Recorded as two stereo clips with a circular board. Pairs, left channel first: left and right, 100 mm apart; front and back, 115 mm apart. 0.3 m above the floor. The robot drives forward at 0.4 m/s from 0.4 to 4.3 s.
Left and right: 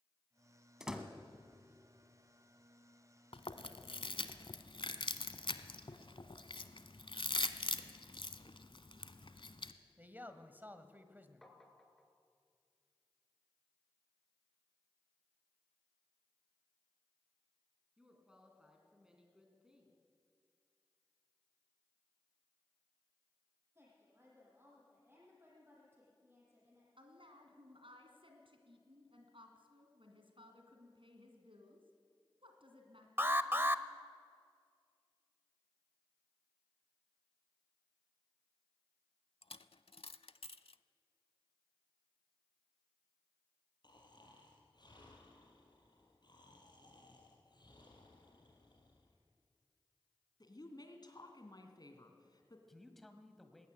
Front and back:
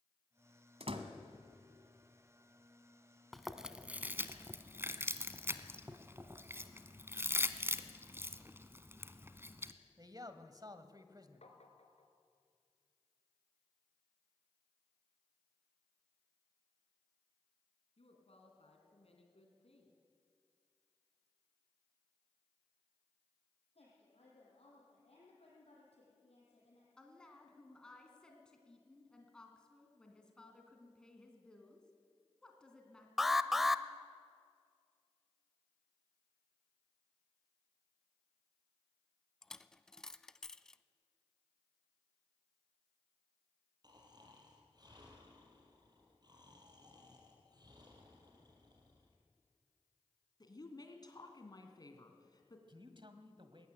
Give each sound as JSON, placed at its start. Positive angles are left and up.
{"t": 0.8, "sound": "a door slam", "azimuth_deg": -170, "distance_m": 1.7}
{"t": 3.3, "sound": "chewing", "azimuth_deg": 90, "distance_m": 0.9}
{"t": 10.0, "sound": "a man speaking", "azimuth_deg": -150, "distance_m": 1.4}
{"t": 11.4, "sound": "tapping", "azimuth_deg": 5, "distance_m": 1.8}
{"t": 18.0, "sound": "a woman speaking", "azimuth_deg": -10, "distance_m": 3.5}
{"t": 23.8, "sound": "a woman speaking", "azimuth_deg": -25, "distance_m": 9.0}
{"t": 27.0, "sound": "a woman speaking", "azimuth_deg": -80, "distance_m": 2.5}
{"t": 33.2, "sound": "an alarm", "azimuth_deg": -95, "distance_m": 0.6}
{"t": 39.4, "sound": "a dropped coin", "azimuth_deg": 85, "distance_m": 0.5}
{"t": 43.8, "sound": "snoring", "azimuth_deg": 130, "distance_m": 4.0}
{"t": 50.4, "sound": "a woman speaking", "azimuth_deg": 50, "distance_m": 2.5}
{"t": 52.7, "sound": "a man speaking", "azimuth_deg": 175, "distance_m": 1.8}